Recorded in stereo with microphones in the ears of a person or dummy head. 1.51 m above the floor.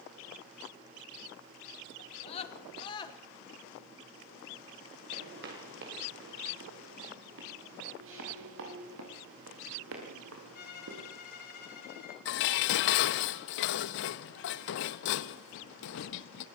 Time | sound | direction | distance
2.0 | a scream | 35° left (ahead or behind) | 2.5 m
5.1 | footsteps | 55° right (ahead or behind) | 9 m
10.6 | a violin | 50° left (ahead or behind) | 3.5 m
12.2 | dishes clattering | 55° left (ahead or behind) | 1.2 m